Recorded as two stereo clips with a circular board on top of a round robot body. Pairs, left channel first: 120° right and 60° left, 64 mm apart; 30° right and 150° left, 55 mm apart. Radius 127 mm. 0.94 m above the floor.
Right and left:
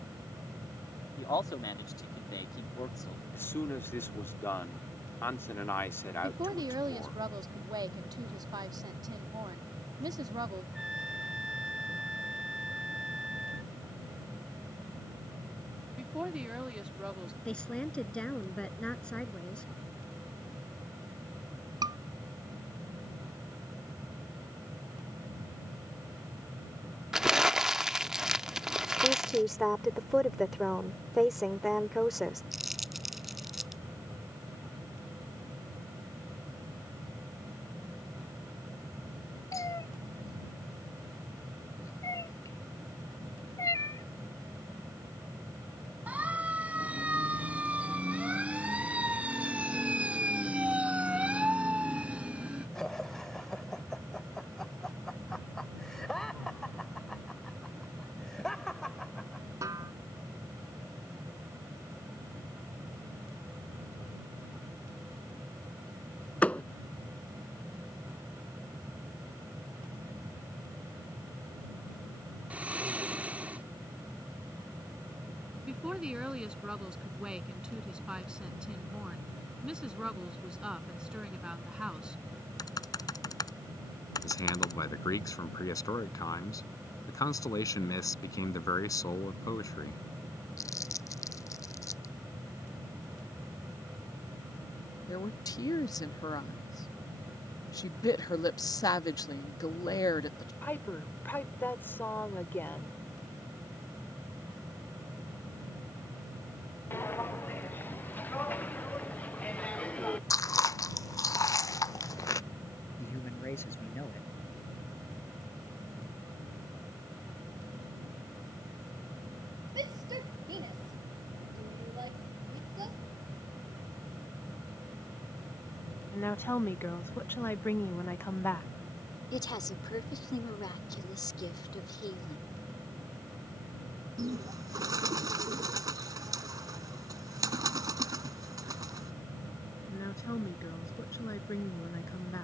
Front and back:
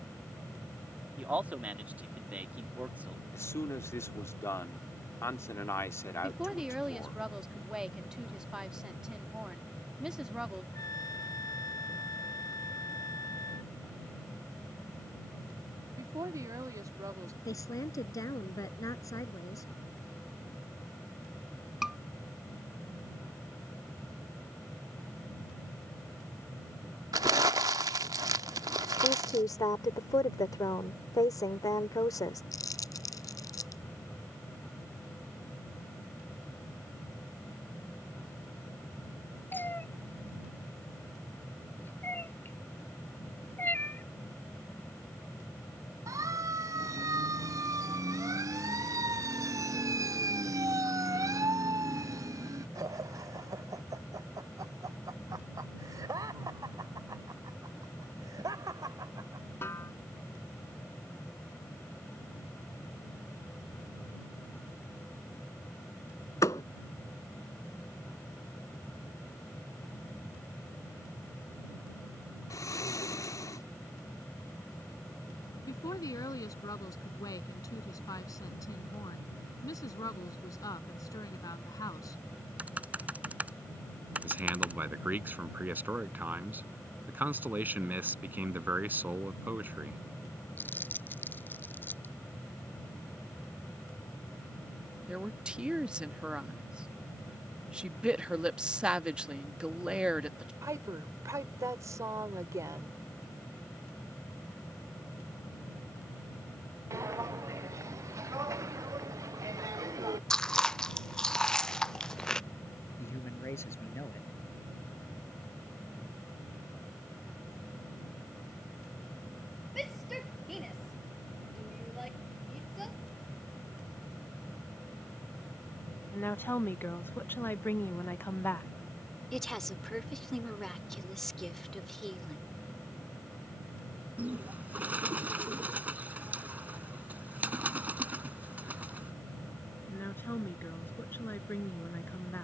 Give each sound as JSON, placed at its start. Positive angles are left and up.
{"t": 1.2, "sound": "a man speaking", "azimuth_deg": -145}
{"t": 3.3, "sound": "a man speaking", "azimuth_deg": -65}
{"t": 6.2, "sound": "a woman speaking", "azimuth_deg": 70}
{"t": 10.7, "sound": "a trumpet", "azimuth_deg": -20}
{"t": 16.0, "sound": "a woman speaking", "azimuth_deg": 135}
{"t": 17.4, "sound": "a woman speaking", "azimuth_deg": -45}
{"t": 21.8, "sound": "a scream", "azimuth_deg": 65}
{"t": 27.1, "sound": "crumpling", "azimuth_deg": 140}
{"t": 29.0, "sound": "a woman speaking", "azimuth_deg": -30}
{"t": 32.5, "sound": "crumpling", "azimuth_deg": -30}
{"t": 39.5, "sound": "a cat meowing", "azimuth_deg": -85}
{"t": 46.1, "sound": "a siren", "azimuth_deg": 125}
{"t": 52.8, "sound": "laughter", "azimuth_deg": 155}
{"t": 59.6, "sound": "a snare drum", "azimuth_deg": 20}
{"t": 66.4, "sound": "a thud", "azimuth_deg": -50}
{"t": 72.5, "sound": "snoring", "azimuth_deg": -10}
{"t": 75.7, "sound": "a woman speaking", "azimuth_deg": -20}
{"t": 82.6, "sound": "typing on a keyboard", "azimuth_deg": -145}
{"t": 84.2, "sound": "a man speaking", "azimuth_deg": -150}
{"t": 90.6, "sound": "crumpling", "azimuth_deg": -85}
{"t": 95.1, "sound": "a woman speaking", "azimuth_deg": -135}
{"t": 100.6, "sound": "a woman speaking", "azimuth_deg": 180}
{"t": 106.9, "sound": "footsteps", "azimuth_deg": -175}
{"t": 110.3, "sound": "chewing", "azimuth_deg": -105}
{"t": 113.0, "sound": "a man speaking", "azimuth_deg": -70}
{"t": 119.8, "sound": "a shout", "azimuth_deg": 60}
{"t": 126.1, "sound": "a woman speaking", "azimuth_deg": -75}
{"t": 129.3, "sound": "a woman speaking", "azimuth_deg": -115}
{"t": 134.2, "sound": "a bird", "azimuth_deg": 90}
{"t": 139.9, "sound": "a woman speaking", "azimuth_deg": -80}